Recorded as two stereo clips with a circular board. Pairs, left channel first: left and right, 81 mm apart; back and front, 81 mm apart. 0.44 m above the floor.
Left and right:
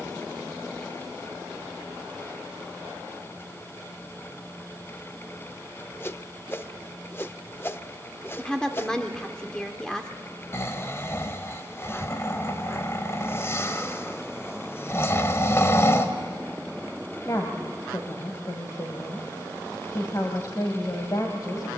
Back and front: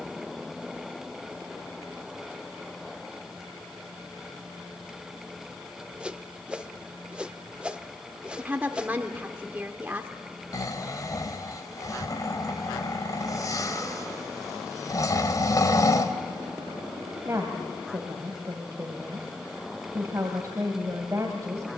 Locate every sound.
6.0 s a whoosh: 65° left, 0.8 m
8.4 s a woman speaking: 25° left, 1.4 m
10.5 s snoring: 145° left, 1.7 m
17.3 s a woman speaking: 50° left, 2.5 m